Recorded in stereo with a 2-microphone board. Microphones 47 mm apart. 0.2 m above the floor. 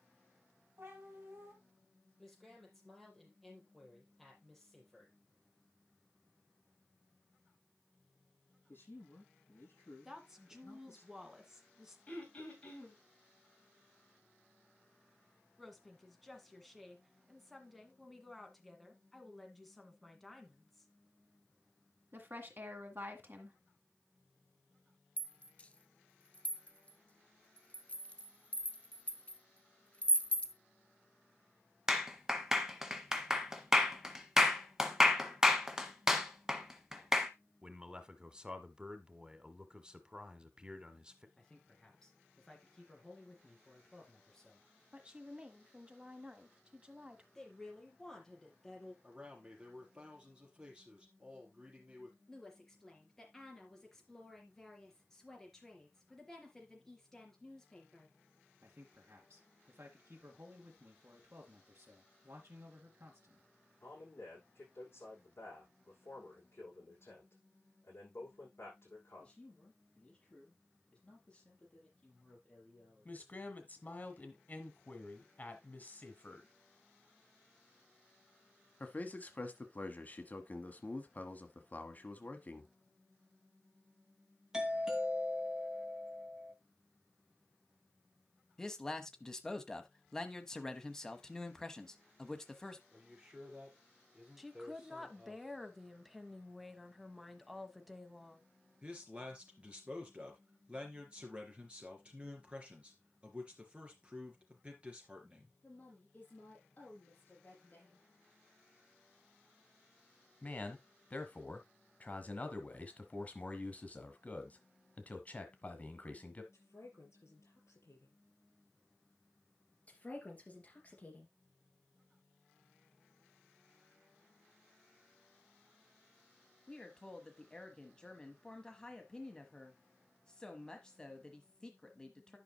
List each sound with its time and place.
0.8 s a cat meowing: 60° right (ahead or behind), 3.5 m
2.2 s a man speaking: 5° left (ahead or behind), 4.5 m
8.7 s a man speaking: 45° left (ahead or behind), 8.5 m
10.1 s a woman speaking: 10° right (ahead or behind), 1.8 m
12.1 s throat clearing: 25° left (ahead or behind), 5.5 m
15.6 s a woman speaking: centre (ahead or behind), 1.9 m
22.1 s a woman speaking: 45° right (ahead or behind), 1.9 m
25.2 s a rattle: 30° left (ahead or behind), 0.6 m
31.9 s a clap: 10° right (ahead or behind), 1.4 m
37.6 s a man speaking: 20° right (ahead or behind), 1.1 m
41.4 s a man speaking: 10° left (ahead or behind), 3 m
44.9 s a woman speaking: 25° right (ahead or behind), 1.4 m
47.4 s a woman speaking: 5° left (ahead or behind), 4 m
49.0 s a man speaking: 20° right (ahead or behind), 4 m
52.3 s a woman speaking: 10° left (ahead or behind), 3.5 m
58.6 s a man speaking: 60° right (ahead or behind), 2.5 m
63.8 s a man speaking: 55° left (ahead or behind), 8 m
69.2 s a man speaking: 25° left (ahead or behind), 5 m
73.0 s a man speaking: 35° left (ahead or behind), 1.7 m
78.8 s a man speaking: 35° left (ahead or behind), 1.2 m
84.5 s a doorbell: 10° right (ahead or behind), 2.5 m
88.6 s a man speaking: 10° left (ahead or behind), 1.0 m
92.9 s a man speaking: 20° right (ahead or behind), 4.5 m
94.4 s a woman speaking: centre (ahead or behind), 1.1 m
98.8 s a man speaking: 25° right (ahead or behind), 3.5 m
105.6 s a woman speaking: 35° left (ahead or behind), 5.5 m
110.4 s a man speaking: 30° left (ahead or behind), 1.6 m
116.5 s a woman speaking: 75° left (ahead or behind), 5.5 m
119.9 s a woman speaking: 30° left (ahead or behind), 3.5 m
126.7 s a woman speaking: 15° left (ahead or behind), 1.2 m